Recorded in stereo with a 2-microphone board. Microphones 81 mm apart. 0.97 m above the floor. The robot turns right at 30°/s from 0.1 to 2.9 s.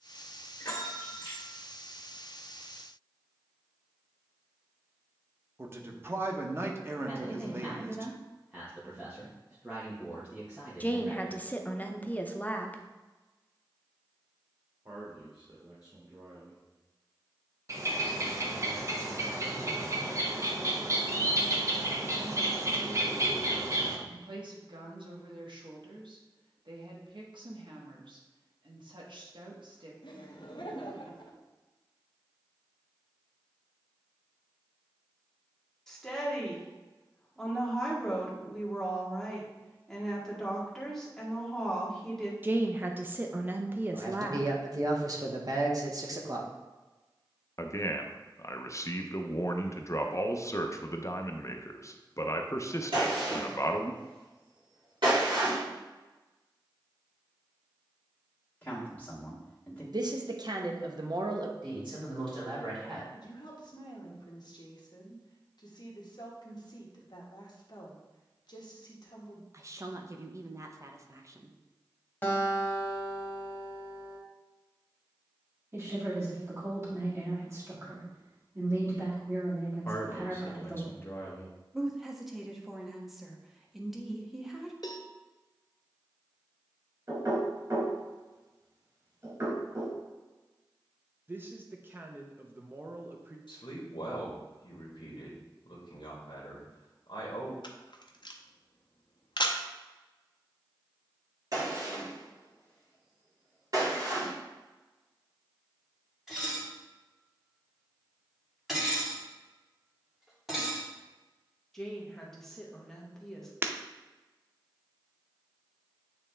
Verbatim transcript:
For to deprive a knight errant of his Anything happen to lady is to them? asked the professor, striding towards the excited Jane had to sit on Anthea's lap. Hardly, said Exum dryly. In place of guns over their shoulders, they had picks and hammers, and such stout sticks. Steady! On the high road we were all right, and at the doctor's and the hall he did. Jane had to sit on Anthea's lap. I have lap. to be at the office for the bags at six o'clock. Again, I received a warning to drop all search for the diamond makers, but I persisted, and about a week... Count from someone, and think this is the canon of the moral update. Some of the most elaborate hat. Could you help smiling, Prince Jason, to see the self-conceit of that last fellow, just as he tumbled... I shall not give you even that satisfaction. It shivered as if the cold night air had struck her, and leaned back wearily against Hardly, the parapet of the wall. Dryly. Booth hesitated for an answer. Indeed, he had... This is the canon of the moral appreciation. Sleep well, he repeated, looking up at her. I owe... Jane had to sit on Anthea's...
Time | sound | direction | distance
0.6 | a bell | 55° left (ahead or behind) | 2 m
5.6 | a man speaking | 30° right (ahead or behind) | 0.8 m
7.1 | a man speaking | 15° right (ahead or behind) | 1.4 m
10.8 | a woman speaking | 20° left (ahead or behind) | 0.6 m
14.8 | a man speaking | 45° right (ahead or behind) | 1.7 m
17.7 | a bird | 40° right (ahead or behind) | 1.1 m
24.1 | a woman speaking | 75° right (ahead or behind) | 1.3 m
30.0 | laughter | 75° left (ahead or behind) | 1.2 m
35.9 | a woman speaking | 5° left (ahead or behind) | 1.6 m
42.4 | a woman speaking | 25° right (ahead or behind) | 0.5 m
43.9 | a man speaking | 50° right (ahead or behind) | 1.1 m
47.6 | a man speaking | 40° left (ahead or behind) | 0.6 m
52.9 | a gunshot | 75° right (ahead or behind) | 3 m
58.6 | a man speaking | 15° left (ahead or behind) | 2 m
59.9 | a man speaking | 55° right (ahead or behind) | 0.9 m
61.6 | a man speaking | 75° right (ahead or behind) | 3 m
63.1 | a woman speaking | 60° left (ahead or behind) | 1.4 m
69.5 | a woman speaking | 40° right (ahead or behind) | 0.7 m
72.2 | a guitar | 25° left (ahead or behind) | 1.3 m
75.7 | a woman speaking | 30° right (ahead or behind) | 1.7 m
79.8 | a man speaking | 25° left (ahead or behind) | 1.2 m
81.7 | a woman speaking | 5° right (ahead or behind) | 1.0 m
84.8 | a cowbell | 50° left (ahead or behind) | 0.8 m
87.1 | knocking | 40° right (ahead or behind) | 3 m
91.3 | a man speaking | 25° right (ahead or behind) | 0.6 m
93.5 | a man speaking | 70° left (ahead or behind) | 1.4 m
97.6 | a camera shutter | 65° left (ahead or behind) | 0.7 m
101.5 | a gunshot | 50° right (ahead or behind) | 2 m
106.3 | dishes clattering | centre (ahead or behind) | 2 m
111.7 | a woman speaking | 5° left (ahead or behind) | 1.3 m
113.6 | breaking glass | 25° right (ahead or behind) | 0.5 m